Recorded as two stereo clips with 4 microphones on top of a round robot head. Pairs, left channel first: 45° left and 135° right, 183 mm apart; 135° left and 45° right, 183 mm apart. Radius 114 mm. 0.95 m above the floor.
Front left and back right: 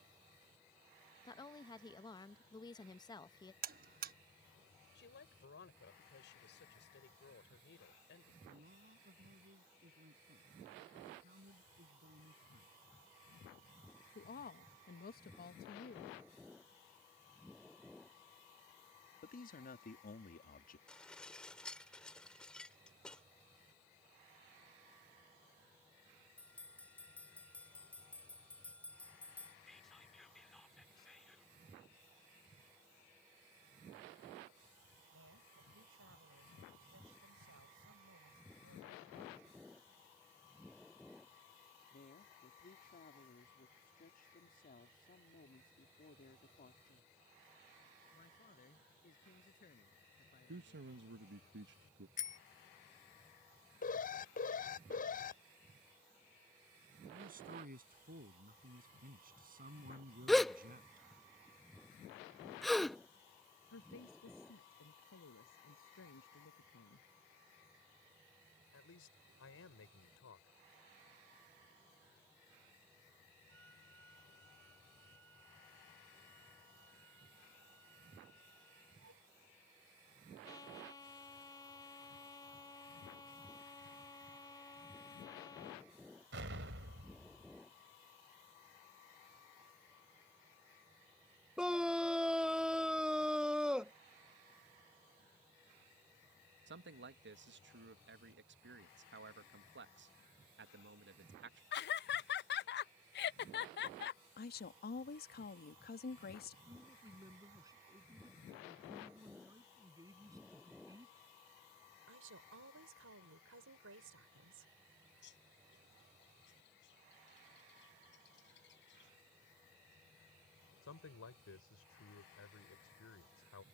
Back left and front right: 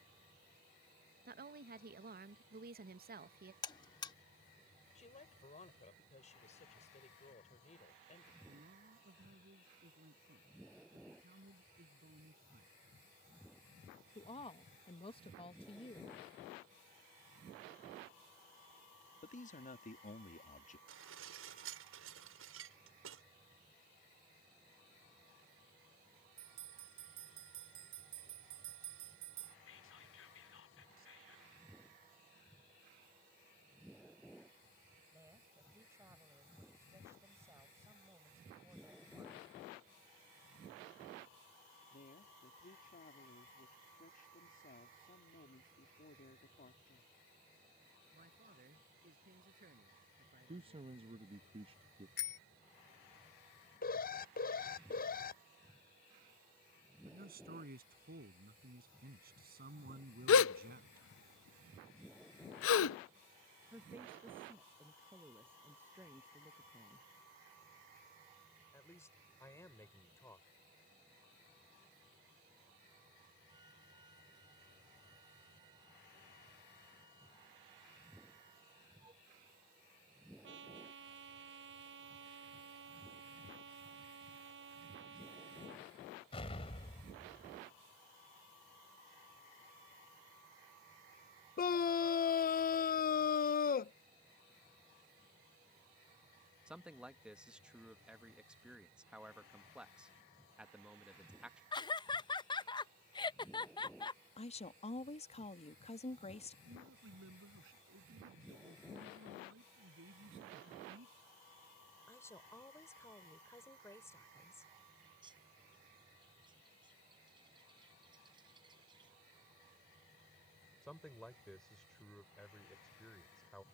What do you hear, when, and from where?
1.2 s a woman speaking: 20° right
3.6 s a buzzer: 165° right
5.0 s a woman speaking: 80° left
8.5 s a man speaking: 90° right
14.2 s a woman speaking: 75° left
19.2 s a man speaking: 85° left
20.9 s dishes clattering: 40° right
26.4 s a bell: 35° right
29.7 s whispering: 135° left
35.1 s a woman speaking: 125° right
41.9 s a woman speaking: 90° left
48.1 s a man speaking: straight ahead
50.5 s a man speaking: 110° right
52.2 s a bicycle bell: 100° left
53.8 s an alarm: 95° left
57.0 s a man speaking: 90° right
60.3 s a gasp: 135° left
63.7 s a woman speaking: 35° left
68.7 s a man speaking: 55° left
73.5 s a flute: 115° right
80.4 s a trumpet: 25° right
86.3 s an explosion: 165° right
91.6 s a scream: 140° left
96.7 s a man speaking: 130° right
101.7 s laughter: 70° left
104.4 s a woman speaking: 80° left
106.7 s a man speaking: 60° right
112.1 s a woman speaking: 150° right
115.0 s a bird: 20° left
120.8 s a man speaking: 45° left